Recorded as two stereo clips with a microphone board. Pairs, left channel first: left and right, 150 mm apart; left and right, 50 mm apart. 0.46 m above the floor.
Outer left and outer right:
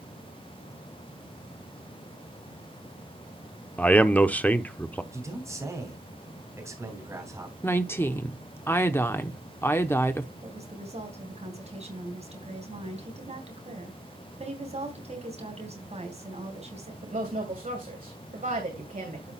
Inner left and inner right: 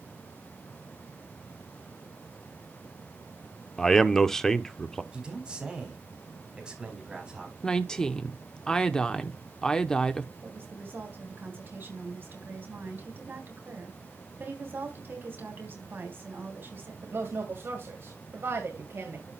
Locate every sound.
3.8 s a man speaking: 10° left (ahead or behind), 0.8 m
5.1 s a man speaking: 20° right (ahead or behind), 3.5 m
7.6 s a woman speaking: 15° left (ahead or behind), 0.8 m
10.4 s a woman speaking: 45° right (ahead or behind), 4 m
17.0 s a woman speaking: 60° right (ahead or behind), 2 m